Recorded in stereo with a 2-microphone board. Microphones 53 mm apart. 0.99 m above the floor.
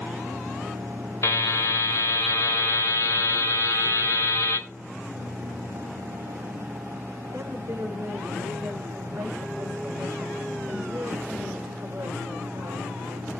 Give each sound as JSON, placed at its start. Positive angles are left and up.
{"t": 1.2, "sound": "a buzzer", "side_deg": 65, "distance_m": 1.4}
{"t": 7.3, "sound": "a woman speaking", "side_deg": -55, "distance_m": 4.5}